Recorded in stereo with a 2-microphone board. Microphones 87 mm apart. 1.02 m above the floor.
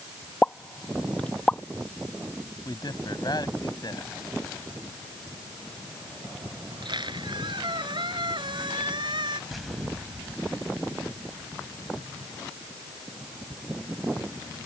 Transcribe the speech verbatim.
We differ radically there.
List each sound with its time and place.
0.4 s a pop: 15° left (ahead or behind)
2.6 s a man speaking: 50° left (ahead or behind)
6.7 s a squeak: 60° right (ahead or behind)
9.5 s an explosion: centre (ahead or behind)